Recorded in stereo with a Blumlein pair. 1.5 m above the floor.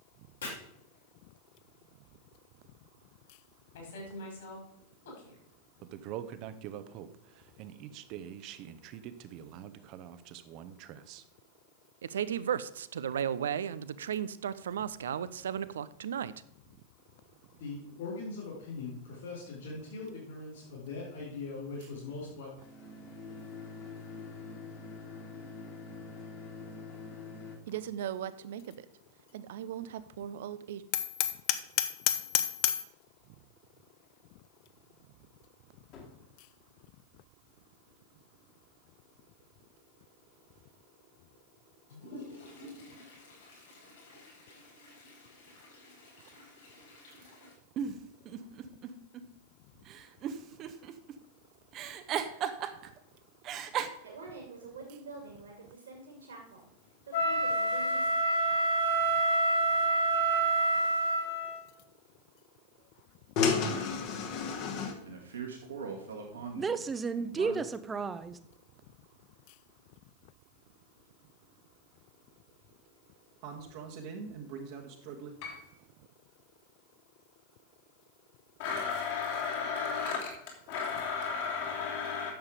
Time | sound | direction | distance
0.4 | chopping | 70° left | 4.5 m
3.8 | a woman speaking | 60° left | 5.5 m
5.8 | a man speaking | 40° right | 0.9 m
12.0 | a man speaking | 65° right | 0.5 m
17.6 | a man speaking | 55° left | 5 m
22.6 | a microwave | 50° left | 3 m
27.7 | a woman speaking | 55° right | 0.6 m
30.9 | hammering | 45° left | 0.7 m
35.9 | a gunshot | 35° left | 2 m
41.9 | a toilet flushing | 60° left | 5.5 m
47.8 | a giggle | 35° right | 0.9 m
54.0 | a woman speaking | 65° right | 2.5 m
57.1 | a flute | 65° left | 5 m
63.4 | a drill | 45° left | 1.7 m
65.0 | a man speaking | 70° right | 1.9 m
66.6 | a woman speaking | 15° right | 0.8 m
73.4 | a man speaking | 50° right | 1.5 m
75.4 | a piano | 45° left | 3.5 m
78.6 | a blender | 55° left | 3 m